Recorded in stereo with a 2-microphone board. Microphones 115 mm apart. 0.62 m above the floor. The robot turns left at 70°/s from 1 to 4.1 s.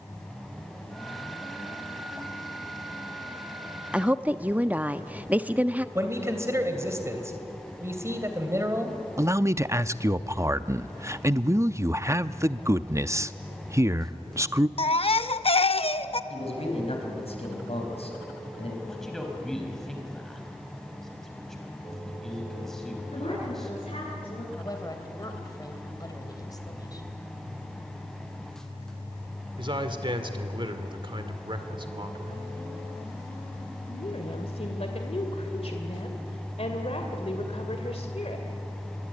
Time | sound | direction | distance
3.9 | a woman speaking | 10° right (ahead or behind) | 0.6 m
6.0 | a man speaking | 25° right (ahead or behind) | 3 m
9.2 | a man speaking | 25° right (ahead or behind) | 0.5 m
14.8 | a baby crying | 55° left (ahead or behind) | 0.6 m
16.3 | a man speaking | 60° left (ahead or behind) | 5 m
18.9 | a man speaking | 5° left (ahead or behind) | 4 m
23.1 | a woman speaking | 65° left (ahead or behind) | 8.5 m
24.6 | a woman speaking | 35° left (ahead or behind) | 3 m
29.6 | a man speaking | 45° right (ahead or behind) | 2 m
33.9 | a woman speaking | 60° left (ahead or behind) | 2.5 m